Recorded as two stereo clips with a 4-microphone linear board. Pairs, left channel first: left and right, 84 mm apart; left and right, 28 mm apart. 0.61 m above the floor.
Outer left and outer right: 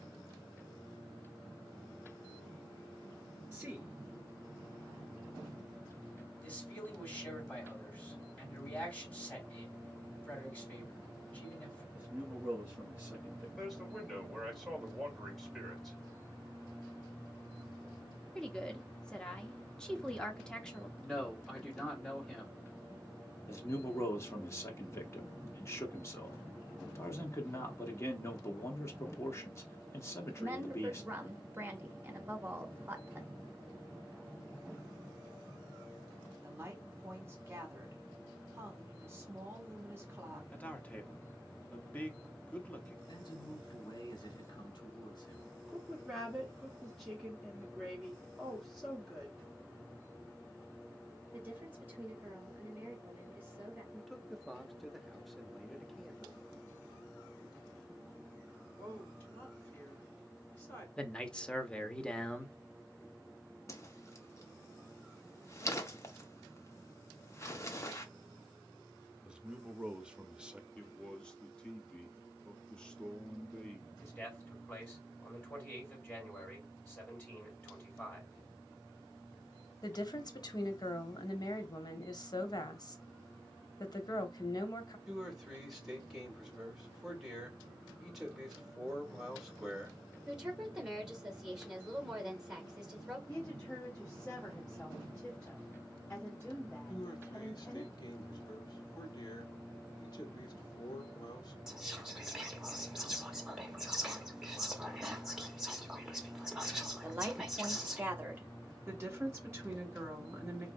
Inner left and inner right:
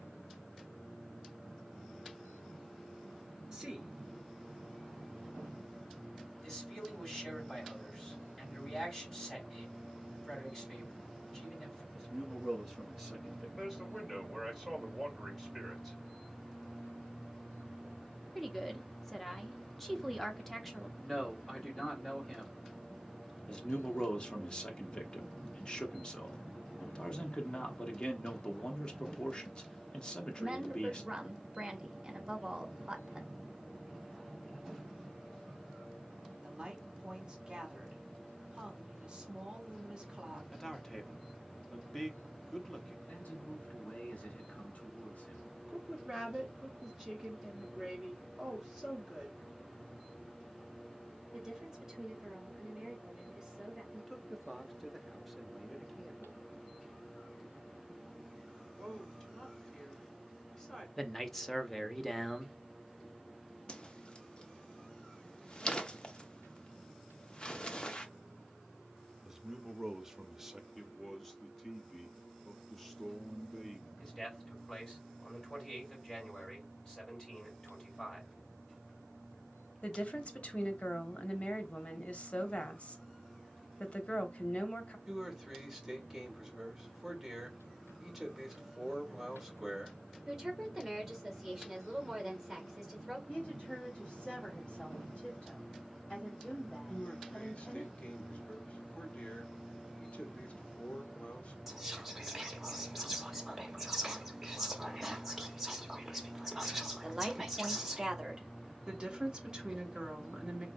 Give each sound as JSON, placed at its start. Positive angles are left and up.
{"t": 3.5, "sound": "a man speaking", "side_deg": -20, "distance_m": 2.0}
{"t": 6.4, "sound": "a man speaking", "side_deg": 15, "distance_m": 3.0}
{"t": 11.9, "sound": "a man speaking", "side_deg": -20, "distance_m": 2.5}
{"t": 13.6, "sound": "a man speaking", "side_deg": 0, "distance_m": 2.5}
{"t": 18.4, "sound": "a woman speaking", "side_deg": 10, "distance_m": 0.9}
{"t": 21.0, "sound": "a man speaking", "side_deg": 5, "distance_m": 1.7}
{"t": 23.5, "sound": "a man speaking", "side_deg": 35, "distance_m": 1.0}
{"t": 30.4, "sound": "a woman speaking", "side_deg": -25, "distance_m": 1.0}
{"t": 36.4, "sound": "a woman speaking", "side_deg": -30, "distance_m": 1.2}
{"t": 40.5, "sound": "a man speaking", "side_deg": 15, "distance_m": 0.7}
{"t": 43.1, "sound": "a man speaking", "side_deg": 55, "distance_m": 1.8}
{"t": 45.7, "sound": "a woman speaking", "side_deg": 0, "distance_m": 1.2}
{"t": 51.3, "sound": "a woman speaking", "side_deg": -20, "distance_m": 2.5}
{"t": 53.9, "sound": "a man speaking", "side_deg": 0, "distance_m": 0.5}
{"t": 58.8, "sound": "a woman speaking", "side_deg": 10, "distance_m": 3.0}
{"t": 61.0, "sound": "a man speaking", "side_deg": 10, "distance_m": 0.5}
{"t": 63.7, "sound": "a whoosh", "side_deg": 35, "distance_m": 0.6}
{"t": 69.2, "sound": "a man speaking", "side_deg": -15, "distance_m": 0.6}
{"t": 70.8, "sound": "a man speaking", "side_deg": 10, "distance_m": 0.9}
{"t": 74.0, "sound": "a man speaking", "side_deg": 15, "distance_m": 3.0}
{"t": 79.8, "sound": "a woman speaking", "side_deg": 50, "distance_m": 0.9}
{"t": 85.1, "sound": "a man speaking", "side_deg": -5, "distance_m": 1.8}
{"t": 90.3, "sound": "a woman speaking", "side_deg": -5, "distance_m": 1.7}
{"t": 93.3, "sound": "a woman speaking", "side_deg": 20, "distance_m": 1.9}
{"t": 96.9, "sound": "a man speaking", "side_deg": 55, "distance_m": 1.2}
{"t": 101.7, "sound": "whispering", "side_deg": -10, "distance_m": 0.6}
{"t": 107.0, "sound": "a woman speaking", "side_deg": -25, "distance_m": 1.0}
{"t": 108.9, "sound": "a woman speaking", "side_deg": -30, "distance_m": 1.5}